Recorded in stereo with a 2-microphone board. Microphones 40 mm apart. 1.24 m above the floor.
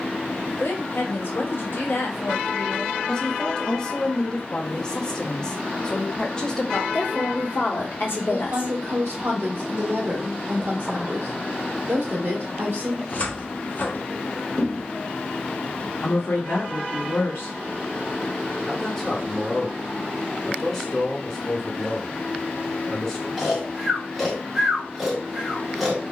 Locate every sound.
0.6 s a woman speaking: 60° left (ahead or behind), 0.8 m
3.1 s a woman speaking: 20° left (ahead or behind), 0.7 m
6.9 s a woman speaking: 65° left (ahead or behind), 1.0 m
8.3 s a woman speaking: 55° right (ahead or behind), 1.0 m
13.1 s a cupboard door: 40° left (ahead or behind), 0.6 m
14.6 s a thud: 15° left (ahead or behind), 1.3 m
16.0 s a woman speaking: 85° left, 0.9 m
18.7 s a man speaking: 15° left (ahead or behind), 1.6 m
23.4 s snoring: 5° right (ahead or behind), 0.9 m